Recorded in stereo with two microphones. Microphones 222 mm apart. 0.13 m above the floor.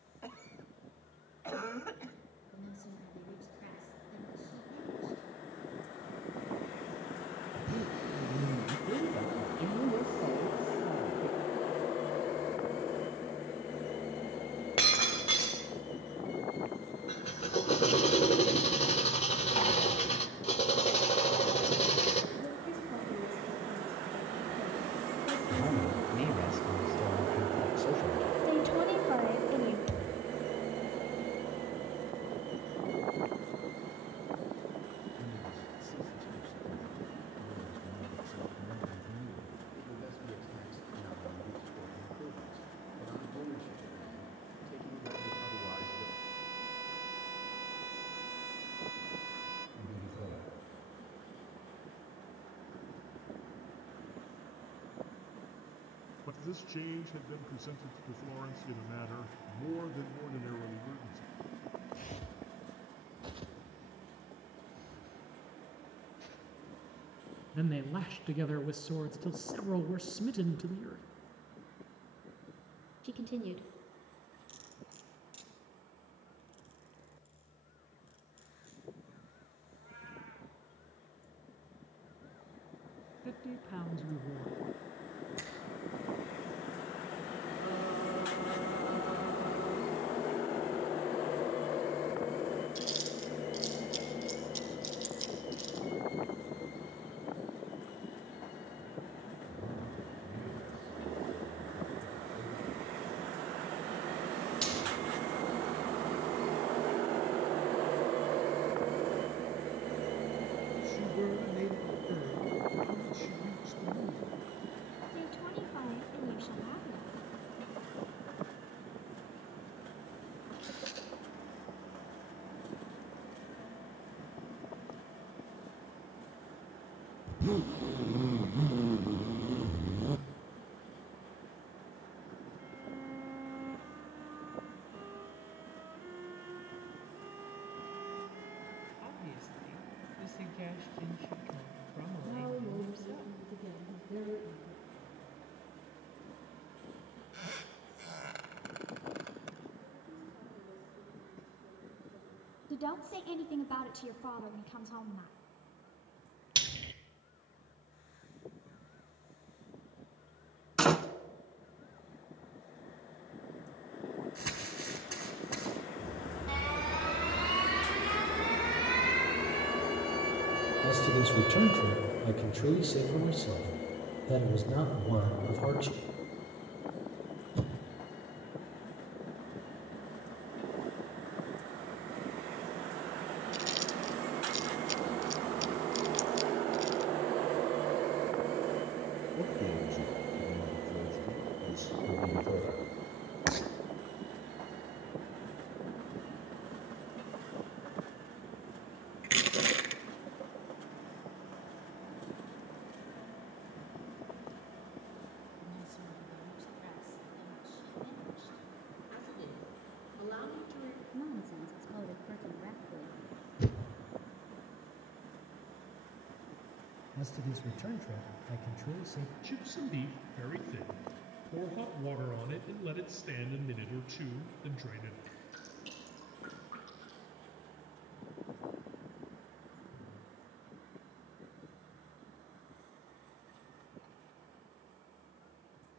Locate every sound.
0.2 s a cough: 10° left (ahead or behind), 1.0 m
2.5 s a woman speaking: 50° left (ahead or behind), 7 m
7.5 s a zipper: 45° right (ahead or behind), 1.3 m
8.9 s a man speaking: 5° left (ahead or behind), 3 m
14.8 s breaking glass: 25° left (ahead or behind), 3.5 m
17.1 s a drill: 30° left (ahead or behind), 1.1 m
22.3 s a woman speaking: 25° right (ahead or behind), 8.5 m
25.5 s a man speaking: 5° left (ahead or behind), 3 m
28.4 s a woman speaking: 15° right (ahead or behind), 3 m
29.9 s a thud: 30° right (ahead or behind), 0.7 m
35.2 s a man speaking: 30° right (ahead or behind), 1.8 m
39.8 s a man speaking: 5° right (ahead or behind), 4.5 m
45.0 s a violin: 15° right (ahead or behind), 0.9 m
49.8 s a man speaking: 50° right (ahead or behind), 6 m
56.3 s a man speaking: 15° left (ahead or behind), 1.1 m
62.0 s footsteps: 40° left (ahead or behind), 0.8 m; by 67.1 s 50° right (ahead or behind), 4 m
67.5 s a man speaking: 5° left (ahead or behind), 1.2 m
73.0 s a woman speaking: 30° right (ahead or behind), 3 m
74.5 s cutlery clinking: 25° right (ahead or behind), 2.5 m
79.7 s a cat meowing: 75° left (ahead or behind), 7 m
83.2 s a woman speaking: 5° left (ahead or behind), 1.4 m
85.4 s a finger snap: 10° right (ahead or behind), 3 m
87.6 s singing: 60° left (ahead or behind), 9.5 m
92.8 s chewing: 70° left (ahead or behind), 2 m
99.5 s a man speaking: centre (ahead or behind), 9 m
104.6 s frying: 5° left (ahead or behind), 5.5 m
110.8 s a man speaking: 55° right (ahead or behind), 2 m
115.1 s a woman speaking: 25° left (ahead or behind), 1.3 m
120.6 s a camera shutter: 55° left (ahead or behind), 10 m
127.3 s a zipper: 10° right (ahead or behind), 1.1 m
132.6 s a violin: 10° right (ahead or behind), 1.7 m
139.0 s a woman speaking: 45° right (ahead or behind), 2.5 m
142.2 s a woman speaking: 45° right (ahead or behind), 4 m
147.3 s a squeak: 50° right (ahead or behind), 2.5 m
149.7 s a woman speaking: 40° right (ahead or behind), 7 m
152.7 s a woman speaking: 25° left (ahead or behind), 1.6 m
156.6 s frying: 20° right (ahead or behind), 1.0 m
160.8 s a door slam: 5° left (ahead or behind), 0.8 m
164.3 s crumpling: 80° left, 4 m
166.0 s an alarm: 20° left (ahead or behind), 6.5 m
170.8 s a man speaking: 25° left (ahead or behind), 4.5 m
177.6 s a whoosh: 25° right (ahead or behind), 1.7 m
183.5 s chewing: 60° right (ahead or behind), 0.7 m
189.4 s a man speaking: 15° right (ahead or behind), 3.5 m
192.1 s a man speaking: 10° left (ahead or behind), 5.5 m
193.5 s writing: 55° right (ahead or behind), 1.6 m
199.2 s crushing: 70° right (ahead or behind), 1.2 m
205.6 s a woman speaking: 50° right (ahead or behind), 4.5 m
209.1 s a woman speaking: 70° left (ahead or behind), 5.5 m
211.1 s a woman speaking: 15° right (ahead or behind), 2 m
213.6 s a whoosh: 45° left (ahead or behind), 0.9 m
217.2 s a man speaking: 15° left (ahead or behind), 2.5 m
219.4 s a man speaking: 55° right (ahead or behind), 3 m
225.2 s dripping: 35° left (ahead or behind), 4.5 m
229.9 s tapping: 65° left (ahead or behind), 10 m